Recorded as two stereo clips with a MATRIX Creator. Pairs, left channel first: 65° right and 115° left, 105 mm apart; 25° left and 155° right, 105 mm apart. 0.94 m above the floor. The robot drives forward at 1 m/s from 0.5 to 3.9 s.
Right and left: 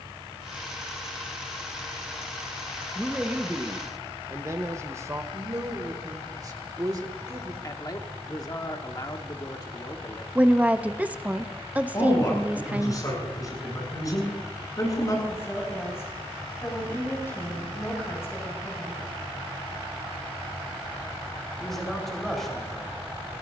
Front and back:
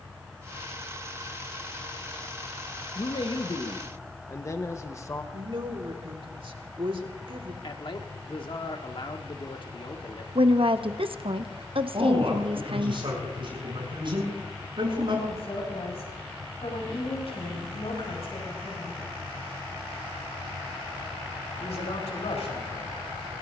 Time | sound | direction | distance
3.0 | a man speaking | 30° left | 1.6 m
5.3 | a woman speaking | 165° left | 2.0 m
7.6 | a man speaking | 15° right | 1.7 m
10.3 | a woman speaking | 175° right | 0.9 m
11.9 | a man speaking | 125° right | 8.5 m
15.3 | a woman speaking | straight ahead | 6.5 m
21.6 | a man speaking | 20° left | 5 m